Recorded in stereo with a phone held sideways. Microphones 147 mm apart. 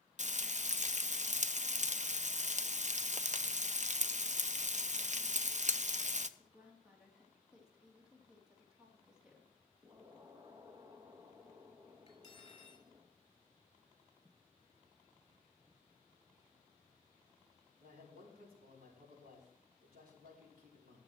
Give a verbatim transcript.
Grandfather had placed a little gate at the top of the stair. And I have one principle in my public life, which I should like you to keep in mind.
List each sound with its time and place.
0.2 s frying: 55° right (ahead or behind), 0.6 m
6.4 s a woman speaking: 5° right (ahead or behind), 2 m
9.8 s an explosion: 25° right (ahead or behind), 1.0 m
12.1 s cutlery clinking: 35° left (ahead or behind), 4 m
17.8 s a man speaking: 80° right, 5 m